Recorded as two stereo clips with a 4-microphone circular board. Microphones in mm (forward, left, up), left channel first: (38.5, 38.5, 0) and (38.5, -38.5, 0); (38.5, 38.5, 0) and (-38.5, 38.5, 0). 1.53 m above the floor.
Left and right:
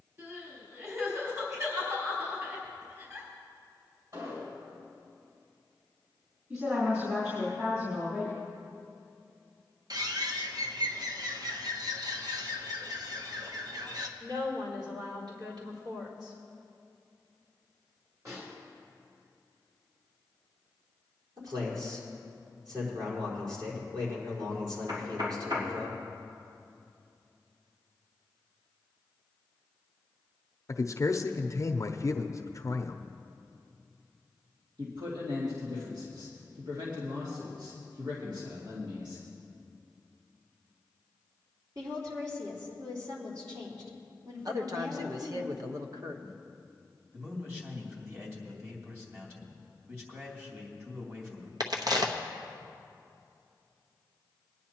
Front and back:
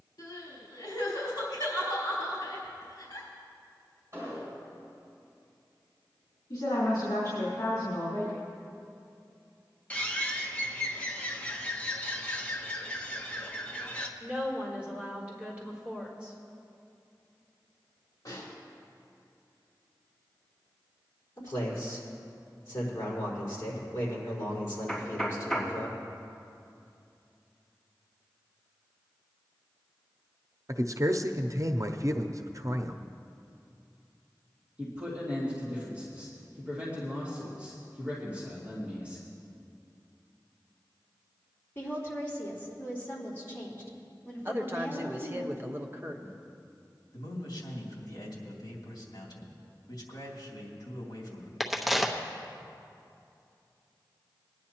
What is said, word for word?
Güzel anlaşılan süreçler bizim yolda iyi. No one is allowed to go to the forts. A place, said the round walking stick, waving her long and slender fingers to and fro. I could scarcely contain my feelings of triumph. He put an end to differences. He prevented lawsuits. He reconciled enemies. Behold Tiresias, who his semblance changed. When from Other the times veil it was hid with a little curtain. The moon was shining from the edge of a vaporous mountain, which gradually drew away from her.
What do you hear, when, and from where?
0.2 s crying: 35° right, 4.5 m
4.1 s an explosion: 125° right, 4 m
6.5 s a woman speaking: 35° right, 3.5 m
9.9 s a bird: 70° right, 1.0 m
14.2 s a woman speaking: 110° right, 4 m
18.2 s a snare drum: 45° right, 3.5 m
21.4 s a man speaking: 60° right, 5 m
24.9 s knocking: 85° right, 3.5 m
30.7 s a man speaking: 135° left, 0.6 m
34.8 s a man speaking: 110° right, 2 m
41.8 s a woman speaking: 60° right, 3.5 m
44.5 s a man speaking: 120° right, 1.1 m
47.1 s a man speaking: 35° right, 3 m
51.6 s a crack: 95° right, 0.9 m